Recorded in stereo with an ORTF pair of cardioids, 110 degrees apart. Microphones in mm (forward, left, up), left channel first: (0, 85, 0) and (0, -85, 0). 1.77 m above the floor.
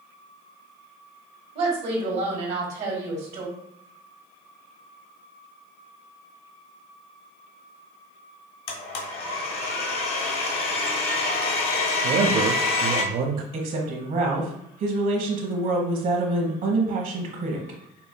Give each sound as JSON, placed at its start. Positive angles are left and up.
{"t": 1.6, "sound": "a woman speaking", "azimuth_deg": -70, "distance_m": 1.6}
{"t": 8.7, "sound": "a blender", "azimuth_deg": 60, "distance_m": 1.1}
{"t": 12.0, "sound": "a man speaking", "azimuth_deg": -55, "distance_m": 0.5}
{"t": 13.5, "sound": "a woman speaking", "azimuth_deg": -55, "distance_m": 1.3}